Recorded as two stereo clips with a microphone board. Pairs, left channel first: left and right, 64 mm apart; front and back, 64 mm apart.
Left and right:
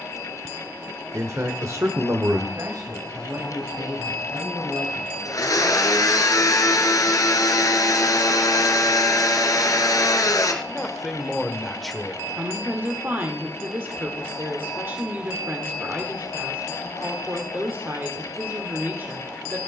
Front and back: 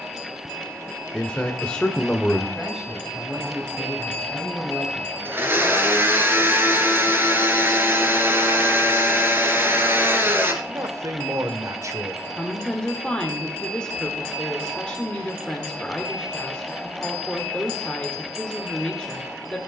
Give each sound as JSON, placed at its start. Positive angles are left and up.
{"t": 1.1, "sound": "a man speaking", "azimuth_deg": -75, "distance_m": 1.1}
{"t": 2.5, "sound": "a man speaking", "azimuth_deg": -100, "distance_m": 2.5}
{"t": 5.2, "sound": "a blender", "azimuth_deg": 120, "distance_m": 1.9}
{"t": 10.6, "sound": "a man speaking", "azimuth_deg": 180, "distance_m": 1.2}
{"t": 12.4, "sound": "a woman speaking", "azimuth_deg": -70, "distance_m": 1.5}